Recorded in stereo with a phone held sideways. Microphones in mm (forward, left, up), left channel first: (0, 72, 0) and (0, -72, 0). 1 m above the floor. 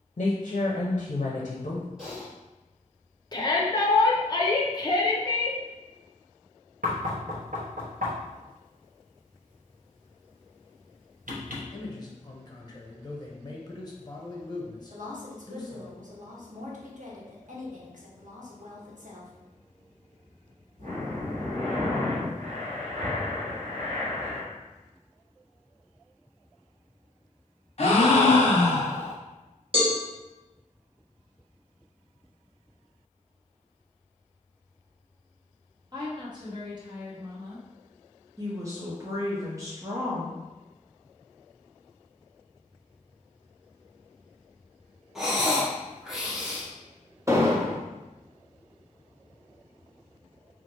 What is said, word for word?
Nature and Humanity book. ten dollars? Are you kidding me? Images, on the contrary, though they may produce bodily movements. The loss of its good soul was a loss more to be dreaded than anything except the loss of wealth itself. So very tired, Mama. He was so brave and strong.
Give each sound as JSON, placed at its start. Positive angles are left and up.
{"t": 0.2, "sound": "a woman speaking", "side_deg": 60, "distance_m": 0.6}
{"t": 2.0, "sound": "typing on a keyboard", "side_deg": -5, "distance_m": 1.9}
{"t": 3.3, "sound": "a shout", "side_deg": 30, "distance_m": 0.7}
{"t": 6.8, "sound": "knocking", "side_deg": -80, "distance_m": 0.7}
{"t": 11.7, "sound": "a man speaking", "side_deg": 30, "distance_m": 0.8}
{"t": 14.9, "sound": "a woman speaking", "side_deg": -70, "distance_m": 1.0}
{"t": 20.8, "sound": "breathing", "side_deg": -65, "distance_m": 1.8}
{"t": 27.8, "sound": "a gasp", "side_deg": 50, "distance_m": 0.7}
{"t": 29.7, "sound": "a cowbell", "side_deg": -45, "distance_m": 1.0}
{"t": 35.9, "sound": "a woman speaking", "side_deg": -30, "distance_m": 1.3}
{"t": 38.4, "sound": "a woman speaking", "side_deg": -25, "distance_m": 0.6}
{"t": 45.1, "sound": "breathing", "side_deg": -5, "distance_m": 0.9}
{"t": 47.3, "sound": "an explosion", "side_deg": -20, "distance_m": 0.5}